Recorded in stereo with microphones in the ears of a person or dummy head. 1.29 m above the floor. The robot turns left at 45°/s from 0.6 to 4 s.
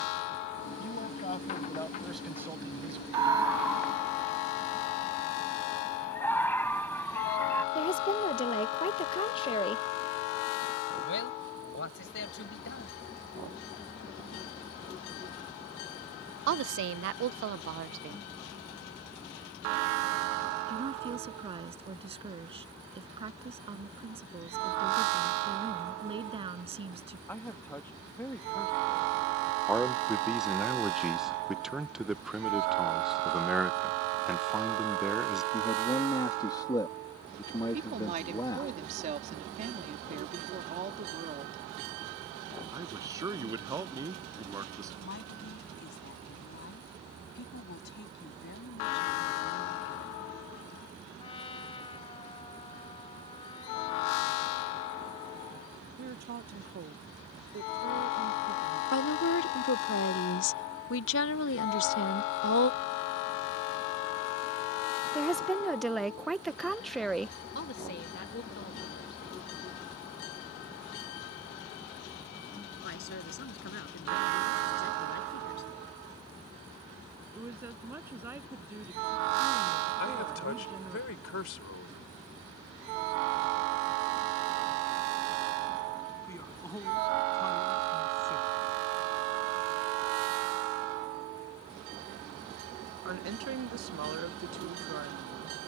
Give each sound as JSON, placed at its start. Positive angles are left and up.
{"t": 0.8, "sound": "a man speaking", "azimuth_deg": 55}
{"t": 3.1, "sound": "a scream", "azimuth_deg": -155}
{"t": 7.8, "sound": "a woman speaking", "side_deg": 25}
{"t": 11.0, "sound": "a man speaking", "side_deg": 70}
{"t": 16.5, "sound": "a woman speaking", "side_deg": -75}
{"t": 20.7, "sound": "a woman speaking", "side_deg": -25}
{"t": 27.3, "sound": "a man speaking", "side_deg": 15}
{"t": 29.7, "sound": "a man speaking", "side_deg": 0}
{"t": 35.5, "sound": "a man speaking", "side_deg": 20}
{"t": 37.7, "sound": "a woman speaking", "side_deg": -45}
{"t": 42.7, "sound": "a man speaking", "side_deg": -25}
{"t": 45.0, "sound": "a woman speaking", "side_deg": 65}
{"t": 51.2, "sound": "a trumpet", "side_deg": 25}
{"t": 56.0, "sound": "a woman speaking", "side_deg": -45}
{"t": 58.9, "sound": "a woman speaking", "side_deg": 70}
{"t": 65.1, "sound": "a woman speaking", "side_deg": -5}
{"t": 67.5, "sound": "a woman speaking", "side_deg": 55}
{"t": 72.8, "sound": "a man speaking", "side_deg": 65}
{"t": 77.3, "sound": "a woman speaking", "side_deg": -15}
{"t": 80.0, "sound": "a man speaking", "side_deg": 90}
{"t": 86.3, "sound": "a man speaking", "side_deg": 20}
{"t": 93.0, "sound": "a woman speaking", "side_deg": -80}